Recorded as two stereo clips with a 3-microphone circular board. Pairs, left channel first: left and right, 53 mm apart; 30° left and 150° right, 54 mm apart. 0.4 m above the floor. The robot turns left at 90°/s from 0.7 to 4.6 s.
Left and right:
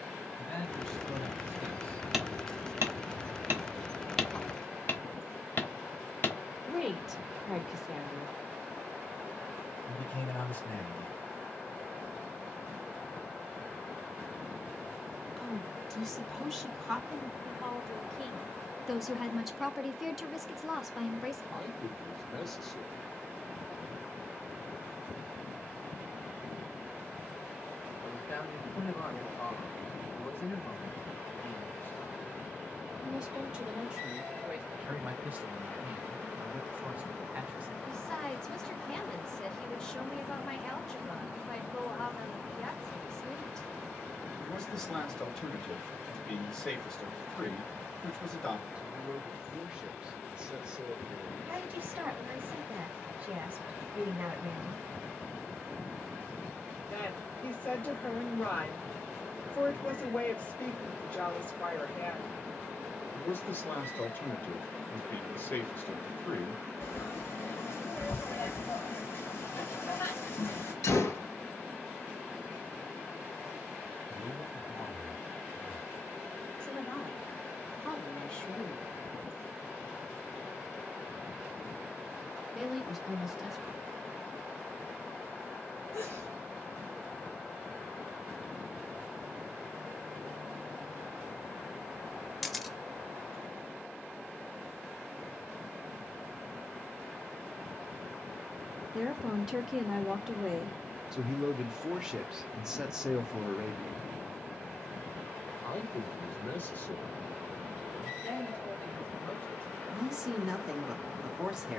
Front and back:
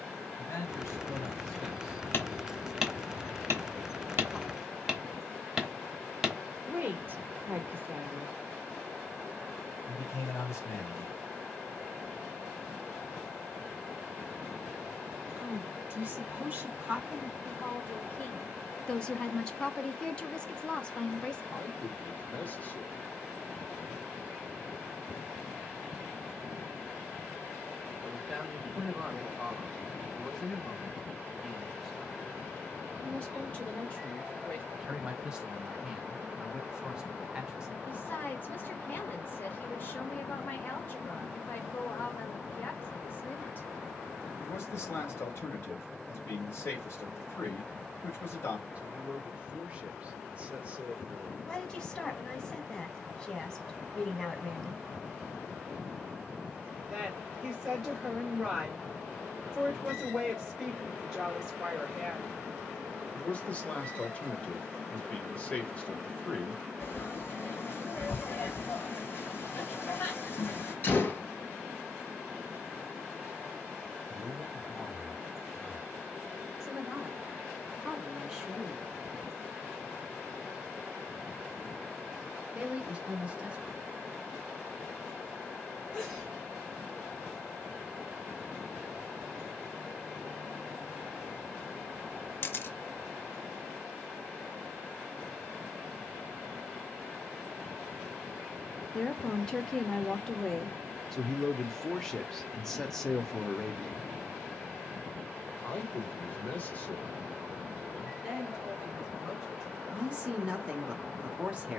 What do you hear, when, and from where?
0.4 s a man speaking: 25° left, 2.5 m; by 2.0 s 95° right, 2.5 m
2.1 s hammering: 10° right, 0.9 m; by 6.4 s 130° left, 0.9 m
6.7 s a woman speaking: 170° right, 1.1 m
9.9 s a man speaking: 35° left, 2.5 m
15.4 s a woman speaking: 175° left, 1.6 m
17.4 s a woman speaking: 15° left, 1.7 m
18.9 s a woman speaking: 5° right, 0.8 m
21.5 s a man speaking: 5° left, 1.1 m
28.0 s a man speaking: 110° left, 1.8 m
33.0 s a woman speaking: 25° right, 1.5 m
34.7 s a man speaking: 90° right, 1.3 m
37.9 s a woman speaking: 20° left, 1.4 m
44.4 s a man speaking: 20° left, 1.8 m
48.8 s a man speaking: 130° right, 1.1 m
51.5 s a woman speaking: 35° right, 1.8 m
56.9 s a woman speaking: 120° left, 1.4 m
63.1 s a man speaking: 80° left, 1.5 m
66.8 s frying: 60° left, 2 m
70.8 s a gunshot: 75° left, 1.2 m
74.1 s a man speaking: 105° left, 2 m
76.6 s a woman speaking: 130° left, 1.4 m
82.5 s a woman speaking: 170° right, 1.1 m
85.9 s a sneeze: 120° left, 2.0 m
92.4 s a camera shutter: straight ahead, 0.5 m
98.9 s a woman speaking: 20° right, 0.8 m
101.1 s a man speaking: 35° right, 0.8 m
105.6 s a man speaking: 70° left, 1.6 m
108.2 s a woman speaking: 135° left, 1.7 m
109.9 s a man speaking: 135° right, 0.7 m